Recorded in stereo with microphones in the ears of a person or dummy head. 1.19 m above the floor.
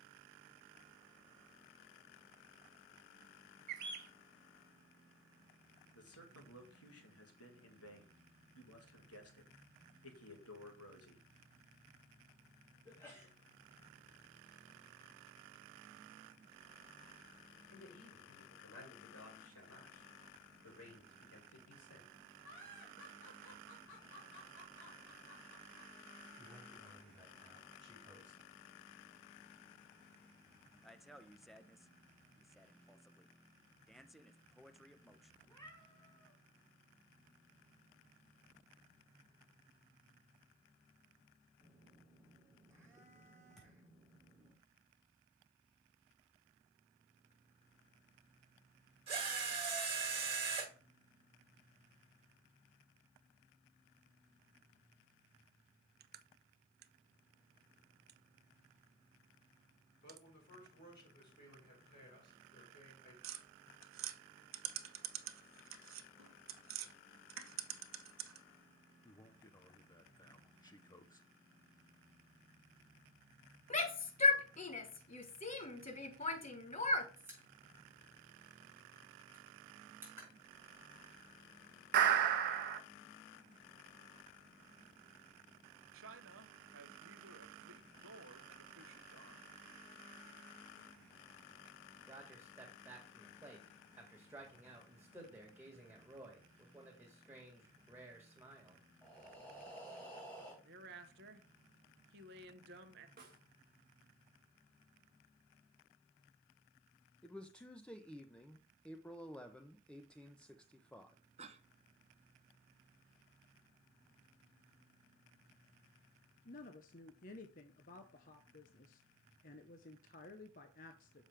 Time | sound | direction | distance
3.7 | a bird | 60° right (ahead or behind) | 0.6 m
6.0 | a man speaking | 80° left | 1.5 m
12.8 | a sneeze | 10° left (ahead or behind) | 2.5 m
17.7 | a man speaking | 90° left | 3 m
22.4 | laughter | 75° left (ahead or behind) | 2.5 m
26.4 | a man speaking | 20° right (ahead or behind) | 3.5 m
30.8 | a man speaking | centre (ahead or behind) | 0.9 m
35.5 | a cat meowing | 15° left (ahead or behind) | 2 m
41.6 | a phone buzzing | 15° right (ahead or behind) | 1.6 m
43.6 | a thud | centre (ahead or behind) | 4 m
49.1 | a drill | 35° right (ahead or behind) | 1.6 m
56.0 | crushing | 45° right (ahead or behind) | 0.5 m
60.0 | a man speaking | 40° left (ahead or behind) | 4.5 m
63.2 | tapping | 70° right (ahead or behind) | 0.9 m
69.0 | a man speaking | 15° left (ahead or behind) | 0.7 m
73.7 | a shout | 30° left (ahead or behind) | 1.3 m
77.2 | a pop | 10° right (ahead or behind) | 4.5 m
81.9 | a clap | 60° right (ahead or behind) | 0.7 m
85.9 | a man speaking | 65° right (ahead or behind) | 0.6 m
92.1 | a man speaking | 15° right (ahead or behind) | 1.7 m
99.0 | breathing | 10° left (ahead or behind) | 4 m
100.6 | a woman speaking | 55° right (ahead or behind) | 0.8 m
103.2 | a snare drum | 40° right (ahead or behind) | 1.6 m
107.2 | a man speaking | 10° left (ahead or behind) | 0.8 m
111.4 | a cough | 30° right (ahead or behind) | 0.6 m
116.5 | a woman speaking | 45° left (ahead or behind) | 0.6 m